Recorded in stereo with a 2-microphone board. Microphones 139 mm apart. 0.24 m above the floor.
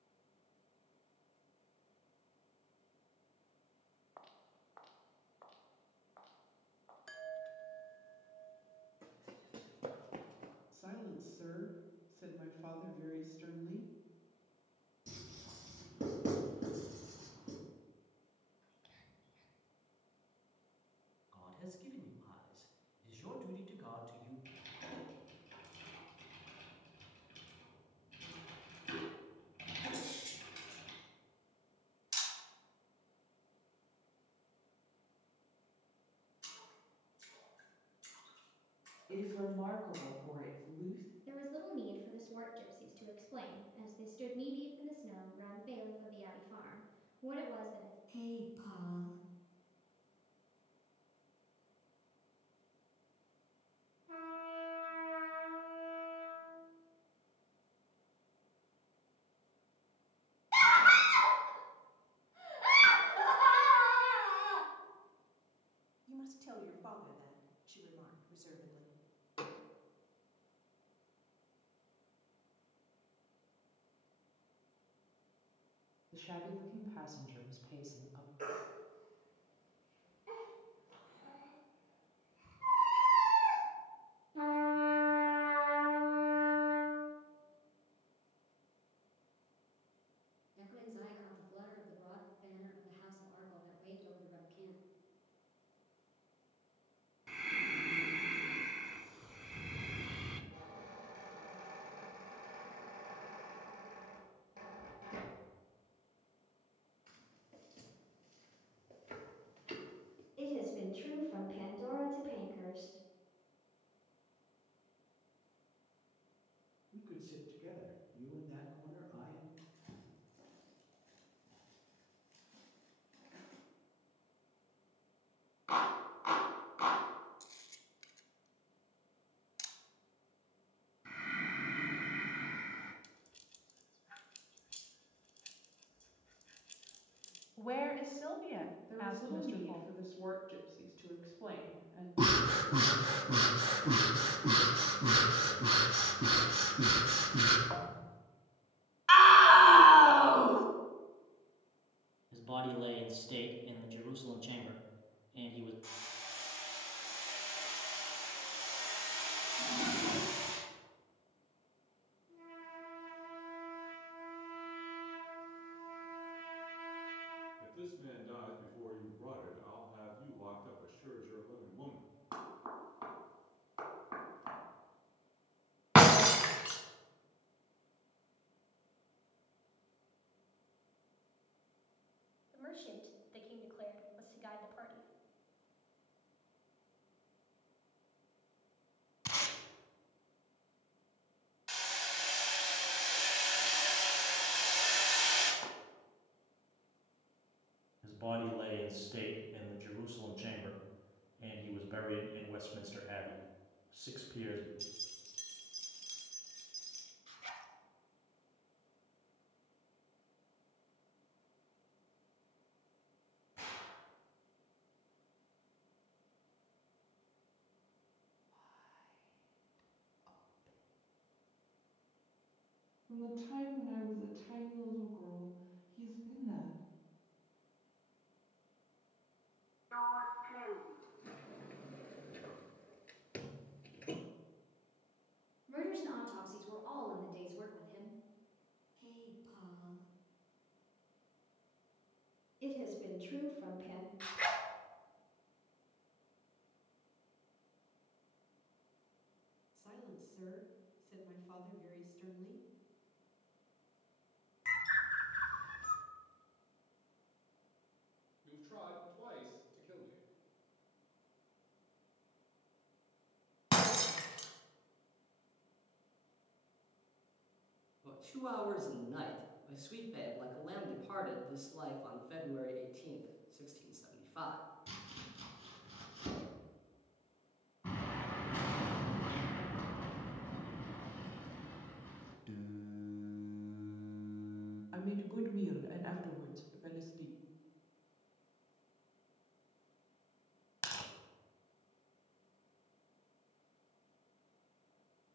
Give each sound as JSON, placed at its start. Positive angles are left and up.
{"t": 4.2, "sound": "footsteps", "side_deg": -5, "distance_m": 1.1}
{"t": 7.1, "sound": "a chime", "side_deg": 5, "distance_m": 0.8}
{"t": 9.0, "sound": "running footsteps", "side_deg": -20, "distance_m": 1.0}
{"t": 10.7, "sound": "a woman speaking", "side_deg": -20, "distance_m": 1.2}
{"t": 15.1, "sound": "writing", "side_deg": -65, "distance_m": 2.5}
{"t": 18.6, "sound": "whispering", "side_deg": -5, "distance_m": 1.2}
{"t": 21.3, "sound": "a man speaking", "side_deg": 5, "distance_m": 1.9}
{"t": 24.4, "sound": "typing on a keyboard", "side_deg": -70, "distance_m": 3.0}
{"t": 29.9, "sound": "a camera shutter", "side_deg": -25, "distance_m": 3.5}
{"t": 36.4, "sound": "a splash", "side_deg": -25, "distance_m": 3.5}
{"t": 39.1, "sound": "a woman speaking", "side_deg": -35, "distance_m": 1.6}
{"t": 41.3, "sound": "a woman speaking", "side_deg": -45, "distance_m": 2.5}
{"t": 48.1, "sound": "a woman speaking", "side_deg": 25, "distance_m": 2.0}
{"t": 54.1, "sound": "a trumpet", "side_deg": -60, "distance_m": 2.5}
{"t": 60.5, "sound": "a scream", "side_deg": 20, "distance_m": 1.2}
{"t": 66.1, "sound": "a woman speaking", "side_deg": -30, "distance_m": 1.3}
{"t": 69.4, "sound": "a gunshot", "side_deg": 40, "distance_m": 0.5}
{"t": 76.1, "sound": "a woman speaking", "side_deg": -25, "distance_m": 1.0}
{"t": 78.4, "sound": "a baby crying", "side_deg": -70, "distance_m": 2.5}
{"t": 84.3, "sound": "a trumpet", "side_deg": -40, "distance_m": 1.5}
{"t": 90.6, "sound": "a woman speaking", "side_deg": -55, "distance_m": 2.5}
{"t": 97.3, "sound": "breathing", "side_deg": 0, "distance_m": 0.6}
{"t": 100.5, "sound": "a squeak", "side_deg": -85, "distance_m": 2.0}
{"t": 107.1, "sound": "footsteps", "side_deg": -75, "distance_m": 3.0}
{"t": 110.4, "sound": "a woman speaking", "side_deg": 5, "distance_m": 2.0}
{"t": 116.9, "sound": "a man speaking", "side_deg": -30, "distance_m": 1.9}
{"t": 119.6, "sound": "a drawer", "side_deg": -15, "distance_m": 2.0}
{"t": 125.7, "sound": "a clap", "side_deg": 20, "distance_m": 2.0}
{"t": 127.4, "sound": "a camera shutter", "side_deg": 25, "distance_m": 0.6}
{"t": 131.1, "sound": "breathing", "side_deg": 10, "distance_m": 1.1}
{"t": 133.0, "sound": "a rattle", "side_deg": 10, "distance_m": 0.5}
{"t": 137.6, "sound": "a woman speaking", "side_deg": 10, "distance_m": 1.0}
{"t": 138.9, "sound": "a woman speaking", "side_deg": -20, "distance_m": 1.1}
{"t": 142.2, "sound": "breathing", "side_deg": -40, "distance_m": 0.7}
{"t": 147.7, "sound": "a thud", "side_deg": -15, "distance_m": 1.0}
{"t": 149.1, "sound": "a scream", "side_deg": 5, "distance_m": 1.4}
{"t": 152.3, "sound": "a man speaking", "side_deg": -40, "distance_m": 1.3}
{"t": 155.8, "sound": "hammering", "side_deg": 20, "distance_m": 3.5}
{"t": 159.6, "sound": "a drawer", "side_deg": -85, "distance_m": 2.5}
{"t": 162.3, "sound": "a trumpet", "side_deg": -70, "distance_m": 3.0}
{"t": 167.6, "sound": "a man speaking", "side_deg": -35, "distance_m": 1.5}
{"t": 172.3, "sound": "knocking", "side_deg": -35, "distance_m": 1.8}
{"t": 175.9, "sound": "breaking glass", "side_deg": -5, "distance_m": 1.6}
{"t": 182.5, "sound": "a woman speaking", "side_deg": 10, "distance_m": 1.0}
{"t": 189.2, "sound": "tape being pulled", "side_deg": 20, "distance_m": 0.7}
{"t": 191.7, "sound": "hammering", "side_deg": 5, "distance_m": 1.4}
{"t": 195.6, "sound": "chopping", "side_deg": 30, "distance_m": 0.9}
{"t": 198.0, "sound": "a man speaking", "side_deg": -20, "distance_m": 1.0}
{"t": 204.8, "sound": "keys jangling", "side_deg": -60, "distance_m": 1.4}
{"t": 207.3, "sound": "a zipper", "side_deg": -55, "distance_m": 0.8}
{"t": 213.6, "sound": "a gunshot", "side_deg": 15, "distance_m": 3.0}
{"t": 218.5, "sound": "whispering", "side_deg": 0, "distance_m": 1.8}
{"t": 223.1, "sound": "a woman speaking", "side_deg": -20, "distance_m": 1.8}
{"t": 229.9, "sound": "a sliding door", "side_deg": 10, "distance_m": 0.6}
{"t": 235.7, "sound": "a woman speaking", "side_deg": -15, "distance_m": 3.0}
{"t": 239.0, "sound": "a woman speaking", "side_deg": -35, "distance_m": 1.5}
{"t": 242.6, "sound": "a woman speaking", "side_deg": -55, "distance_m": 2.0}
{"t": 244.2, "sound": "a zipper", "side_deg": 10, "distance_m": 1.2}
{"t": 249.8, "sound": "a woman speaking", "side_deg": 5, "distance_m": 2.0}
{"t": 254.7, "sound": "a bird", "side_deg": 65, "distance_m": 0.6}
{"t": 258.4, "sound": "a man speaking", "side_deg": -35, "distance_m": 3.0}
{"t": 263.7, "sound": "breaking glass", "side_deg": 40, "distance_m": 1.1}
{"t": 268.0, "sound": "a man speaking", "side_deg": -5, "distance_m": 1.9}
{"t": 274.9, "sound": "chopping", "side_deg": -50, "distance_m": 1.7}
{"t": 277.8, "sound": "an explosion", "side_deg": 15, "distance_m": 1.0}
{"t": 282.5, "sound": "singing", "side_deg": 45, "distance_m": 0.8}
{"t": 284.9, "sound": "a woman speaking", "side_deg": -25, "distance_m": 1.3}
{"t": 290.8, "sound": "tearing paper", "side_deg": 20, "distance_m": 0.9}